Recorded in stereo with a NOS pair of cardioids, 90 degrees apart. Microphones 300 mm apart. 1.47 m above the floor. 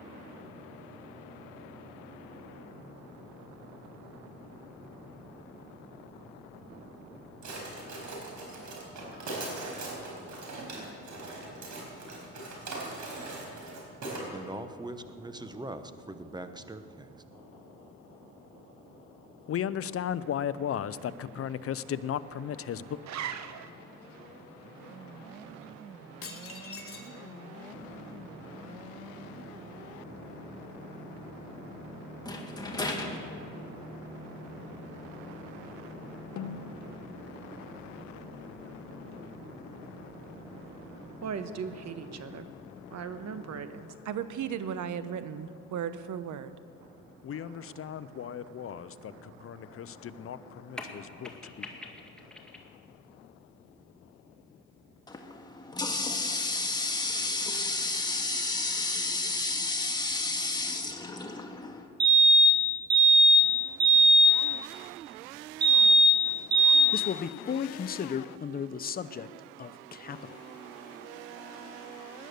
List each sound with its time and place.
7.4 s a drawer: 65° right, 4.5 m
14.3 s a man speaking: 15° right, 1.0 m
19.5 s a man speaking: 45° left, 0.6 m
23.1 s a zipper: 60° right, 0.8 m
26.2 s dishes clattering: 45° left, 2 m
32.2 s a rattle: 10° left, 2 m
36.4 s a snare drum: 65° left, 0.8 m
41.2 s a woman speaking: 55° right, 1.2 m
44.0 s a woman speaking: 70° right, 0.9 m
47.2 s a man speaking: 45° left, 0.7 m
50.8 s a crack: straight ahead, 2.0 m
55.1 s a running tap: 15° left, 1.5 m
62.0 s a fire alarm: 55° right, 3 m
66.9 s a man speaking: 30° left, 0.6 m